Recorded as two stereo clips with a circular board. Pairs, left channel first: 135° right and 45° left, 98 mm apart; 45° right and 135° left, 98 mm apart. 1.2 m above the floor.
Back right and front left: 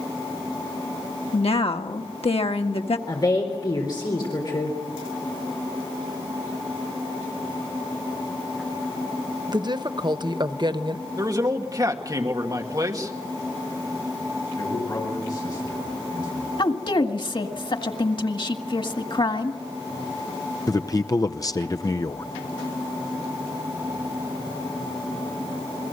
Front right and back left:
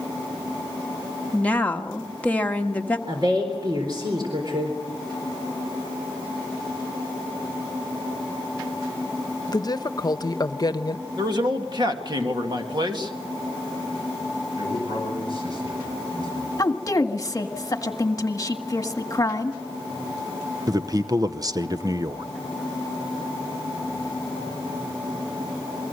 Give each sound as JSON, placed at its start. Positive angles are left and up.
{"t": 1.3, "sound": "a woman speaking", "azimuth_deg": -120, "distance_m": 1.4}
{"t": 3.1, "sound": "a woman speaking", "azimuth_deg": 180, "distance_m": 4.0}
{"t": 9.5, "sound": "a woman speaking", "azimuth_deg": 0, "distance_m": 1.0}
{"t": 11.2, "sound": "a man speaking", "azimuth_deg": 95, "distance_m": 2.0}
{"t": 14.6, "sound": "a man speaking", "azimuth_deg": 175, "distance_m": 8.5}
{"t": 16.6, "sound": "a woman speaking", "azimuth_deg": -100, "distance_m": 1.7}
{"t": 20.7, "sound": "a man speaking", "azimuth_deg": 180, "distance_m": 0.8}